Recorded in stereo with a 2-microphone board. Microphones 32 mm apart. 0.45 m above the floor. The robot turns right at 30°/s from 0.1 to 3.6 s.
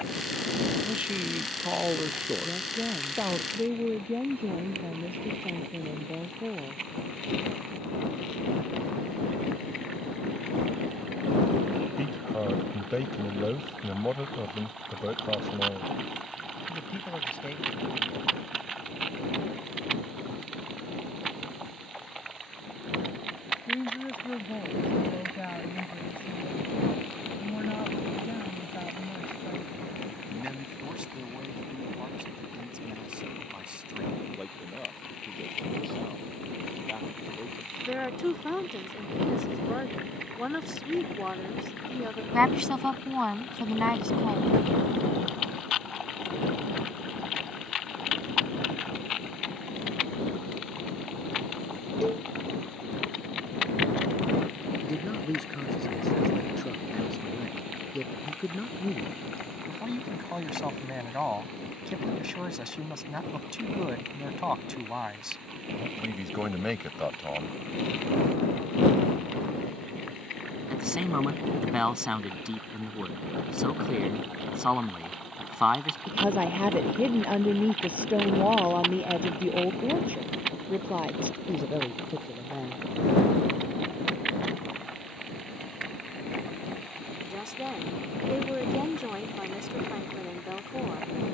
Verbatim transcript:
Was she tall or short? Again, so they were again joined by Mister Franklin and Belle Thorne. Eat hard and bake in a loaf in a moderate oven for about half an hour. The people have escaped. Dangerous revolt broke out in Great City, and were not put down without much fighting. The men forced their way through parts of the dense mass by strength. Likely enough to get further south, back to Quaker. There are two fountains in Phineas's garden, one of sweet waters, the other... Wrap yourself up warm, for the night is cold. He did not lose consciousness as the truck passed away, yet he could not move. Before you can call yourself a man at all, Kipling assures us you must not look too good nor talk too wise. I don't believe he's going to make it, thought Tom. At the same moment, the bell sounded deep in the wood, so clear, solemnly, that five is... Because I have it hidden underneath the stone wall on the edge of the old orchard, replied... He's a very particular man. Just then, they were again joined by Mister Franklin and Belcour.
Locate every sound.
0.8 s a man speaking: 140° right; by 3.4 s 60° right
2.4 s a woman speaking: 110° right; by 6.8 s 75° right
12.0 s a man speaking: 10° right (ahead or behind)
16.7 s a man speaking: 50° left (ahead or behind)
23.7 s a woman speaking: 65° left (ahead or behind)
30.3 s a man speaking: 35° right (ahead or behind)
34.3 s a man speaking: 5° left (ahead or behind)
37.9 s a woman speaking: 20° right (ahead or behind)
42.3 s a woman speaking: 25° right (ahead or behind)
52.0 s a cowbell: 15° left (ahead or behind)
54.8 s a man speaking: 10° left (ahead or behind)
59.7 s a man speaking: 20° right (ahead or behind)
65.7 s a man speaking: 15° right (ahead or behind)
70.7 s a man speaking: 25° right (ahead or behind)
76.1 s a woman speaking: 60° right (ahead or behind)
81.5 s a man speaking: 15° right (ahead or behind)
87.3 s a woman speaking: 25° right (ahead or behind)